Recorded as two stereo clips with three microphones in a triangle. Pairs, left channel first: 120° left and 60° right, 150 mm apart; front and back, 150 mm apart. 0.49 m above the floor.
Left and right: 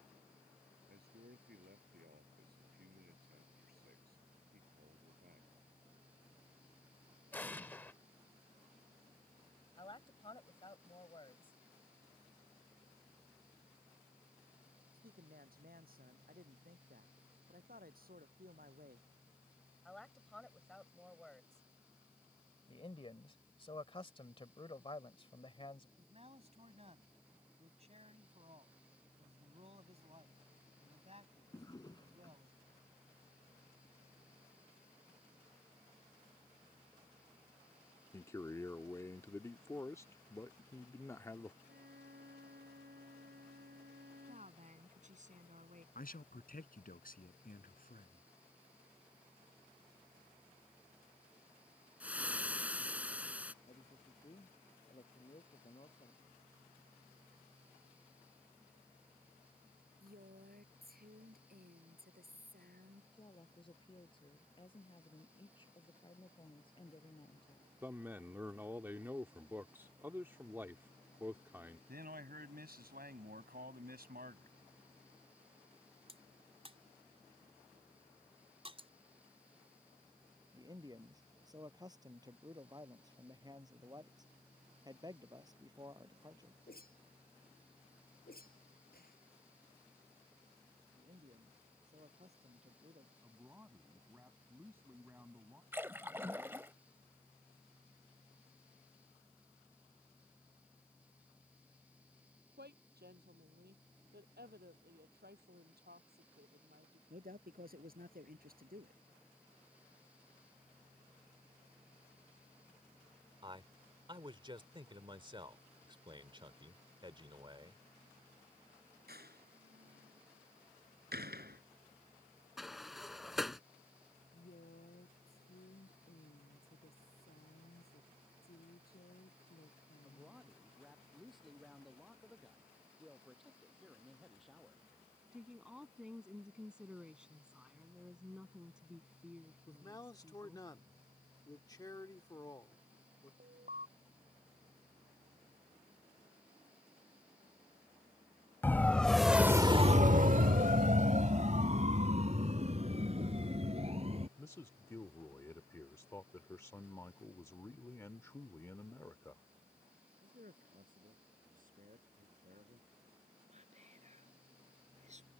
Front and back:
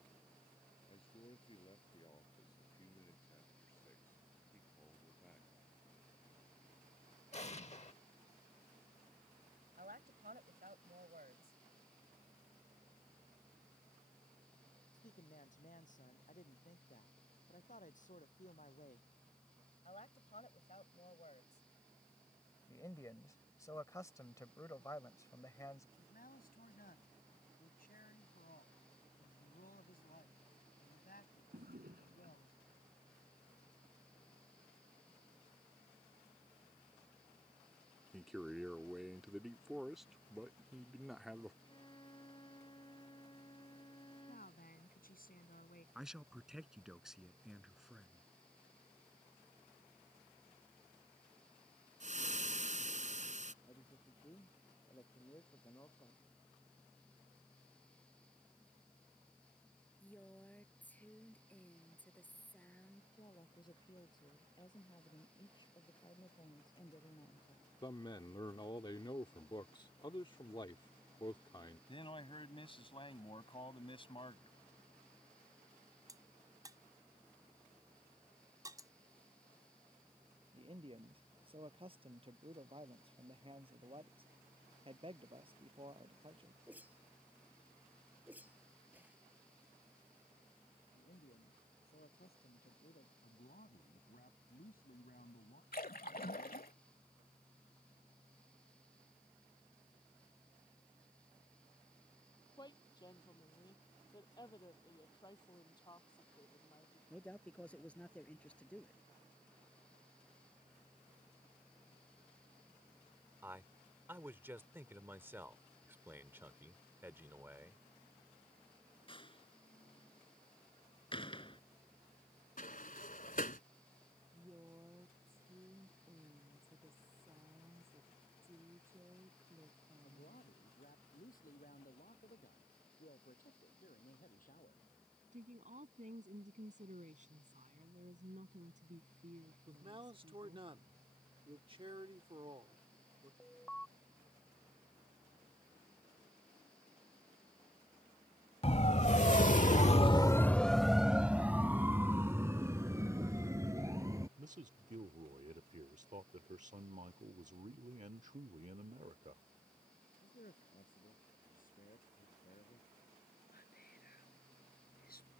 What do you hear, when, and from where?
0.9 s a man speaking: 55° right; by 5.5 s 90° right
7.3 s an explosion: 40° left
9.8 s a woman speaking: 175° left
14.9 s a man speaking: 35° right
19.9 s a woman speaking: 35° left
22.7 s a man speaking: 65° left
26.0 s a man speaking: 15° right
31.5 s a drawer: 175° right
38.1 s a man speaking: 95° left
41.6 s a violin: 60° right
44.3 s a woman speaking: 20° right
46.0 s a man speaking: 95° left
52.0 s frying: 140° right
53.6 s a man speaking: 70° left
60.0 s a woman speaking: 80° right
63.1 s a woman speaking: 60° left
67.8 s a man speaking: straight ahead
71.9 s a man speaking: 55° right
76.1 s a crack: 115° right
80.5 s a man speaking: 125° right
86.7 s a whoosh: 100° left
90.9 s a man speaking: 15° right
93.2 s a man speaking: 15° left
95.7 s a splash: 15° left
102.6 s a woman speaking: 65° right
107.1 s a man speaking: 85° right
113.4 s a man speaking: 110° right
119.1 s a door slam: 55° right
122.6 s a sliding door: 30° left
124.3 s a woman speaking: 105° left
130.0 s a man speaking: 30° left
135.3 s a woman speaking: 145° right
139.7 s a man speaking: 165° left
143.4 s an alarm: 85° right
148.6 s a siren: 45° left; by 154.3 s 110° right
154.4 s a man speaking: 175° right
160.2 s a man speaking: 30° right
163.5 s whispering: 15° right